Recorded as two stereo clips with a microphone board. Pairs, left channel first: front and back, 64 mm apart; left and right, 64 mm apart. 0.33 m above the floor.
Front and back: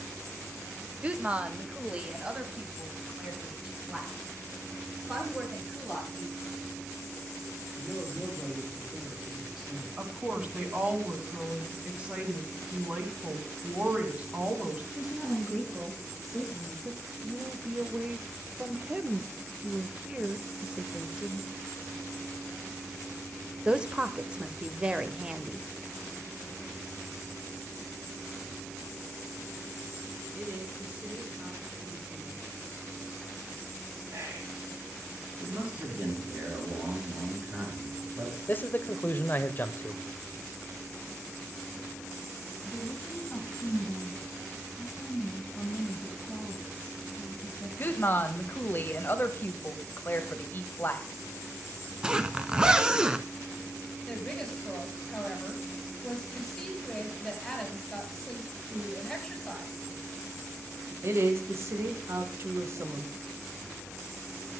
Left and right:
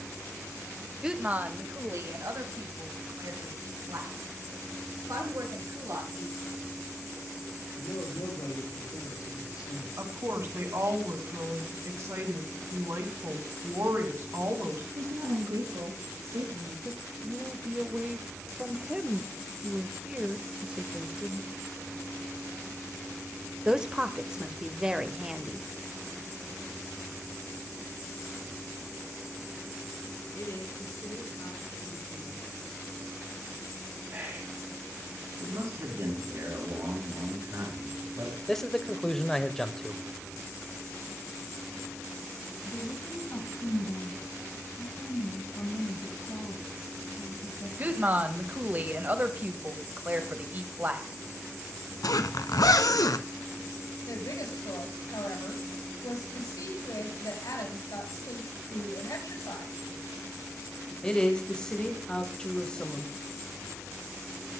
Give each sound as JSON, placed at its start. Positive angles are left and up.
{"t": 1.0, "sound": "a woman speaking", "azimuth_deg": -150, "distance_m": 0.9}
{"t": 7.7, "sound": "a man speaking", "azimuth_deg": 100, "distance_m": 6.5}
{"t": 10.0, "sound": "a woman speaking", "azimuth_deg": -115, "distance_m": 3.0}
{"t": 14.9, "sound": "a woman speaking", "azimuth_deg": -90, "distance_m": 5.5}
{"t": 16.9, "sound": "a woman speaking", "azimuth_deg": -130, "distance_m": 0.9}
{"t": 23.6, "sound": "a woman speaking", "azimuth_deg": -140, "distance_m": 0.9}
{"t": 30.3, "sound": "a woman speaking", "azimuth_deg": 120, "distance_m": 4.0}
{"t": 34.1, "sound": "whispering", "azimuth_deg": -140, "distance_m": 6.5}
{"t": 35.4, "sound": "a man speaking", "azimuth_deg": -115, "distance_m": 5.0}
{"t": 38.5, "sound": "a man speaking", "azimuth_deg": 10, "distance_m": 0.9}
{"t": 42.6, "sound": "a woman speaking", "azimuth_deg": 60, "distance_m": 3.0}
{"t": 47.8, "sound": "a woman speaking", "azimuth_deg": -40, "distance_m": 1.5}
{"t": 52.0, "sound": "a zipper", "azimuth_deg": 105, "distance_m": 0.7}
{"t": 54.1, "sound": "a woman speaking", "azimuth_deg": 85, "distance_m": 6.0}
{"t": 61.0, "sound": "a woman speaking", "azimuth_deg": 165, "distance_m": 1.5}